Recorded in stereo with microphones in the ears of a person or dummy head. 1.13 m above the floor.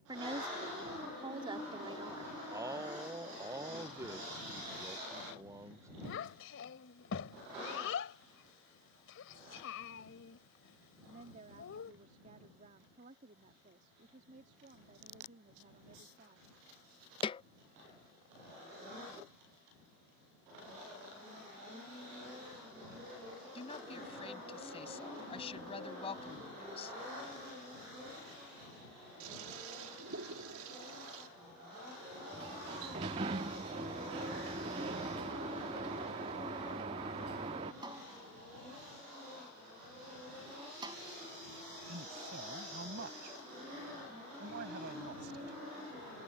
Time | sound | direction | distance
0.1 | a woman speaking | 25° right (ahead or behind) | ?
2.5 | a man speaking | 15° right (ahead or behind) | ?
6.0 | a child speaking | 75° left (ahead or behind) | ?
11.0 | a woman speaking | 40° right (ahead or behind) | ?
17.2 | a snare drum | 30° left (ahead or behind) | ?
23.6 | a woman speaking | 35° left (ahead or behind) | ?
29.2 | a toilet flushing | 85° right | ?
32.3 | a sliding door | 25° right (ahead or behind) | ?
37.8 | a cupboard door | 25° right (ahead or behind) | ?
41.9 | a man speaking | 55° right (ahead or behind) | ?